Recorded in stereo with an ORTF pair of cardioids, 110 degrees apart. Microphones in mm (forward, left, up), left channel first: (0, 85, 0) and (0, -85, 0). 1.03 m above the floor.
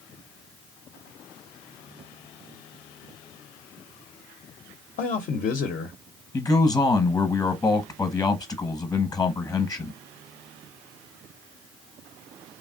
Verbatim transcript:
I often visit her. He goes on where we are balked by the obstacles of incomprehension.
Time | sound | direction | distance
5.0 | a man speaking | 50° left | 0.5 m
6.3 | a man speaking | 25° left | 0.8 m